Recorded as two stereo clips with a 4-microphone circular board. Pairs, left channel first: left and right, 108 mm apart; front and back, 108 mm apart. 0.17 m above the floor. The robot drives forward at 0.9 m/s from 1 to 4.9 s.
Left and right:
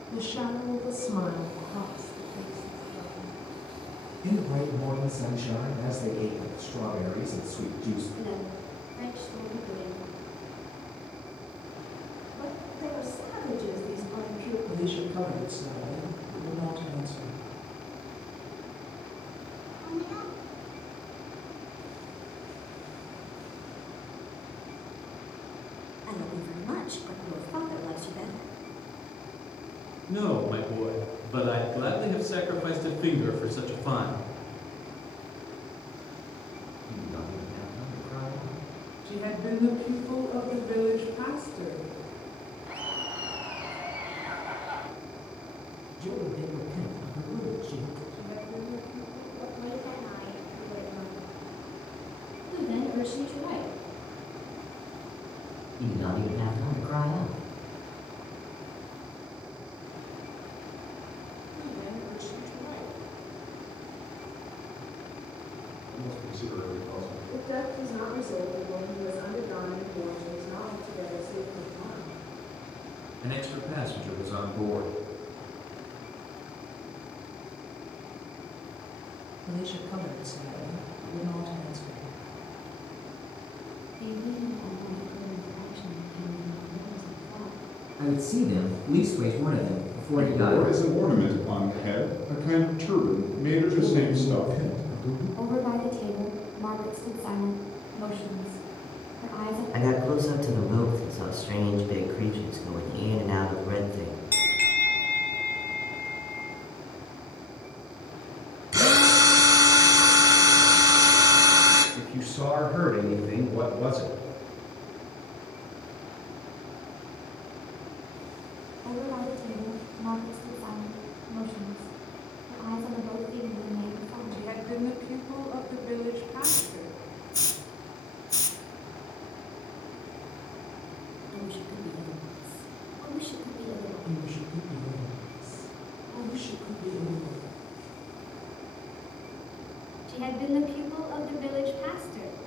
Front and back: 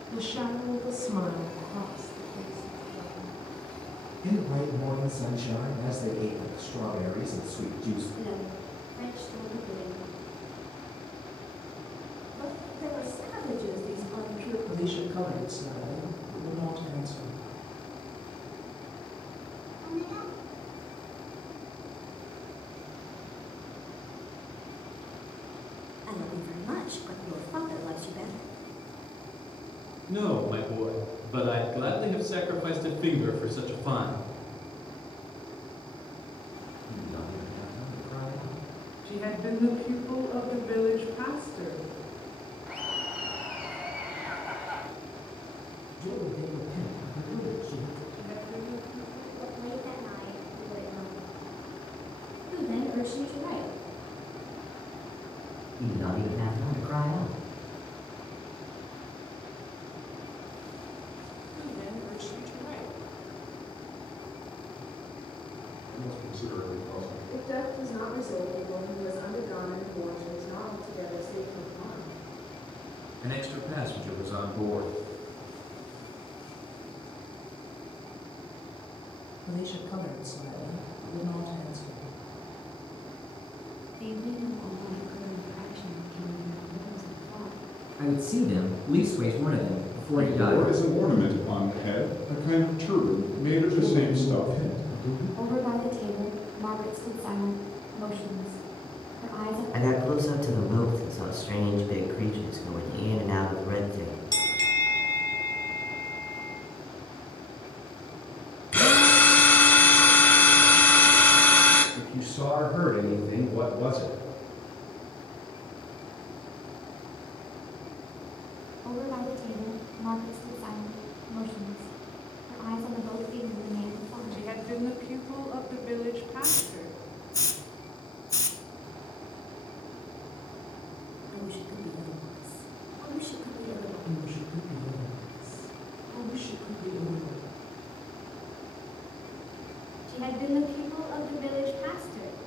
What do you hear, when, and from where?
0.1 s a woman speaking: 105° left, 1.1 m; by 3.3 s 170° left, 2.5 m
4.2 s a man speaking: 140° right, 2.5 m; by 8.1 s 150° right, 3 m
8.2 s a woman speaking: 45° left, 1.4 m
12.3 s a woman speaking: 120° left, 1.6 m
14.7 s a woman speaking: 155° right, 1.5 m
19.8 s a woman speaking: 175° left, 2 m
26.1 s a woman speaking: 130° left, 1.1 m
30.1 s a man speaking: 145° left, 1.7 m
36.9 s a man speaking: 35° left, 1.9 m
39.0 s a woman speaking: 70° left, 1.6 m
42.7 s laughter: 140° right, 1.3 m
46.0 s a man speaking: straight ahead, 1.6 m
48.1 s a woman speaking: 85° left, 2.5 m
49.6 s a woman speaking: 140° left, 1.4 m
52.5 s a woman speaking: 110° left, 2 m
55.8 s a man speaking: 120° left, 3 m
61.6 s a woman speaking: 85° left, 1.3 m
65.9 s a man speaking: 75° left, 2.5 m
67.3 s a woman speaking: 50° left, 2.5 m
73.2 s a man speaking: 135° right, 1.7 m
79.5 s a woman speaking: 15° left, 1.0 m
84.0 s a woman speaking: 95° left, 1.6 m
88.0 s a man speaking: 120° right, 1.3 m
90.2 s a man speaking: 45° left, 3 m
93.7 s a man speaking: 30° left, 3 m
95.4 s a woman speaking: 135° left, 1.0 m
99.7 s a man speaking: 45° left, 1.2 m
104.3 s a bell: 20° left, 1.5 m
108.7 s a drill: 65° right, 0.8 m
112.0 s a man speaking: 25° left, 3 m
118.8 s a woman speaking: 105° right, 1.1 m
124.3 s a woman speaking: 105° left, 1.1 m
126.4 s a hiss: 45° left, 0.6 m
131.3 s a woman speaking: 145° left, 1.0 m
134.1 s a woman speaking: straight behind, 1.5 m
140.1 s a woman speaking: 175° left, 1.4 m